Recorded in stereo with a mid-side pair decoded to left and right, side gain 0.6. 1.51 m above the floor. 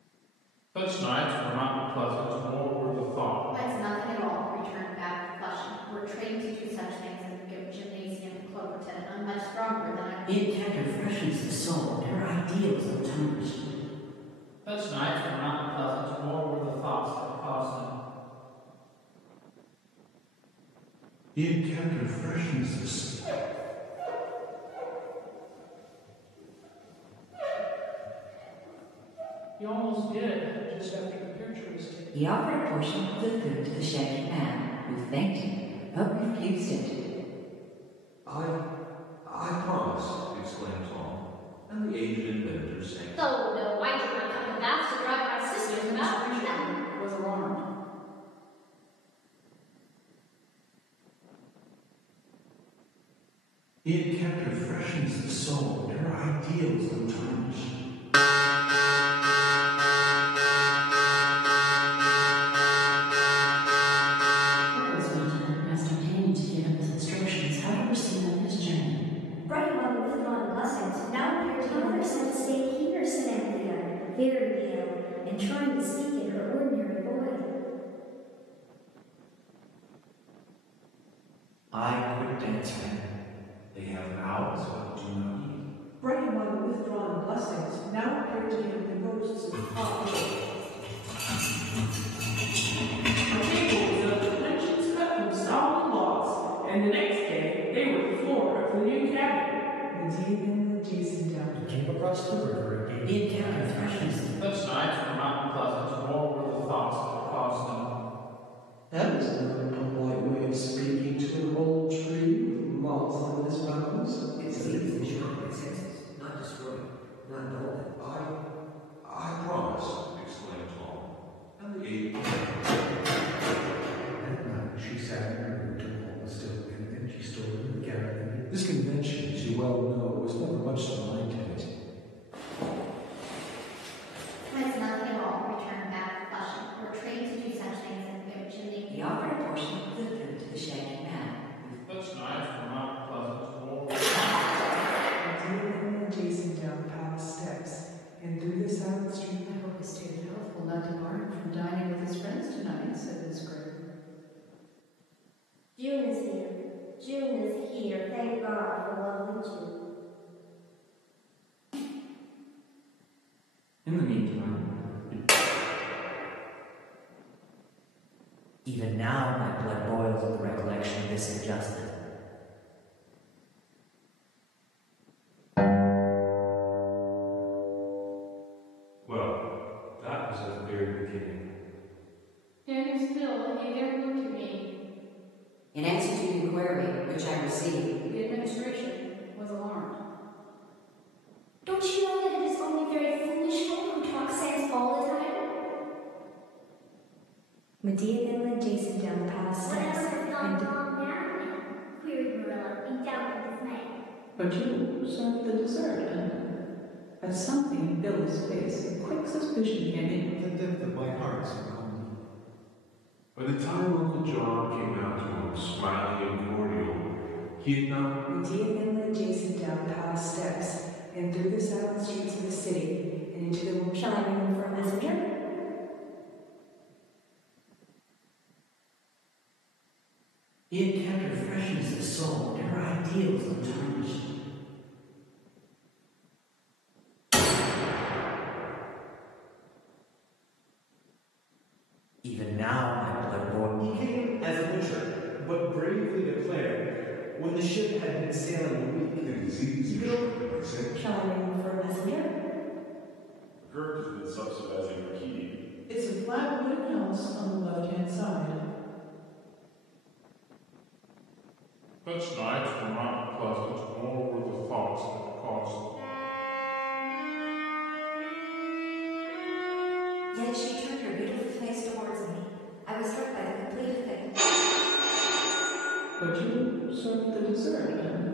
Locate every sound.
0.8 s a man speaking: 30° left, 0.9 m; by 3.4 s 75° right, 1.1 m
3.5 s a woman speaking: 45° left, 0.6 m
10.3 s a man speaking: 15° left, 0.8 m
14.7 s a man speaking: 35° right, 1.2 m
21.4 s a man speaking: 5° right, 0.6 m
23.1 s a squeak: 20° right, 1.1 m
29.6 s a woman speaking: 35° left, 0.9 m
32.1 s a woman speaking: 25° right, 0.6 m
38.3 s a man speaking: 15° right, 0.7 m
43.2 s a woman speaking: straight ahead, 0.8 m
45.6 s a woman speaking: 65° left, 0.6 m
53.9 s a man speaking: 30° right, 1.1 m
58.1 s an alarm: 20° left, 0.6 m
64.7 s a woman speaking: 70° right, 0.7 m
69.5 s a woman speaking: 15° left, 1.3 m
71.7 s a woman speaking: 20° right, 0.7 m
81.7 s a man speaking: 65° right, 0.6 m
83.7 s a man speaking: 50° left, 0.7 m
86.0 s a woman speaking: 60° right, 0.7 m
89.5 s a rattle: 5° left, 1.0 m
93.3 s a woman speaking: 65° right, 1.5 m
99.9 s a woman speaking: 65° right, 1.4 m
101.5 s a man speaking: 65° right, 0.5 m
103.1 s a man speaking: 55° right, 0.7 m
104.4 s a man speaking: 25° right, 1.0 m
108.9 s a woman speaking: 60° right, 1.3 m
114.4 s a man speaking: 15° left, 1.5 m
118.0 s a man speaking: 5° left, 1.3 m
122.1 s a rattle: 70° right, 1.2 m
124.1 s a man speaking: 10° right, 1.0 m
128.5 s a man speaking: 5° left, 0.7 m
132.3 s a zipper: 5° right, 0.6 m
134.5 s a woman speaking: 65° right, 0.8 m
138.9 s a woman speaking: 15° left, 1.1 m
141.9 s a man speaking: 10° left, 0.8 m
143.9 s a splash: 15° right, 0.5 m
145.2 s a woman speaking: 5° left, 0.9 m
149.4 s a woman speaking: 30° left, 0.8 m
155.8 s a woman speaking: 15° left, 0.6 m
161.7 s a snare drum: 15° left, 0.6 m
163.9 s a man speaking: 40° right, 0.8 m
165.3 s a clap: 35° left, 0.9 m
168.7 s a man speaking: 20° right, 0.5 m
175.6 s a guitar: 15° left, 1.3 m
179.1 s a man speaking: 20° left, 1.3 m
182.7 s a woman speaking: 50° right, 0.8 m
185.7 s a woman speaking: 50° left, 0.8 m
188.1 s a woman speaking: 15° right, 0.8 m
191.7 s a woman speaking: 60° right, 0.8 m
197.8 s a woman speaking: 40° right, 0.6 m
199.7 s a woman speaking: 55° right, 0.8 m
204.4 s a woman speaking: 5° right, 0.9 m
210.3 s a man speaking: 55° right, 0.5 m
213.4 s a man speaking: 70° left, 0.6 m
218.3 s a woman speaking: 5° left, 0.9 m
223.9 s a woman speaking: 45° left, 0.8 m
230.7 s a man speaking: 40° right, 1.0 m
237.3 s a gunshot: 15° left, 1.4 m
242.2 s a man speaking: 50° left, 0.5 m
243.8 s a man speaking: 45° right, 0.6 m
249.2 s a man speaking: 10° left, 1.4 m
250.9 s a woman speaking: 40° right, 1.2 m
253.6 s a man speaking: 55° right, 0.6 m
255.9 s a woman speaking: 40° left, 0.9 m
262.1 s a man speaking: 45° right, 0.6 m
266.0 s a violin: 10° left, 0.8 m
270.3 s a woman speaking: 10° right, 0.9 m
274.4 s a phone ringing: 65° right, 1.5 m
276.2 s a woman speaking: 10° right, 0.9 m